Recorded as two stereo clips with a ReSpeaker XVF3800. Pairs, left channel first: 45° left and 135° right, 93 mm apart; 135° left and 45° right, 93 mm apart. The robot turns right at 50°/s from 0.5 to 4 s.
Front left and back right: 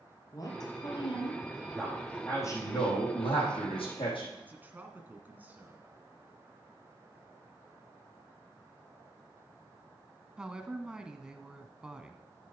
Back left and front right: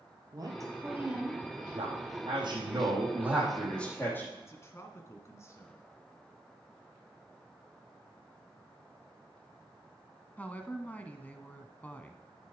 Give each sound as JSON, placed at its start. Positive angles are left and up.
{"t": 0.3, "sound": "a woman speaking", "azimuth_deg": 0, "distance_m": 3.0}
{"t": 1.7, "sound": "a man speaking", "azimuth_deg": -45, "distance_m": 6.0}
{"t": 4.4, "sound": "a man speaking", "azimuth_deg": 170, "distance_m": 1.7}
{"t": 10.4, "sound": "a woman speaking", "azimuth_deg": 165, "distance_m": 1.0}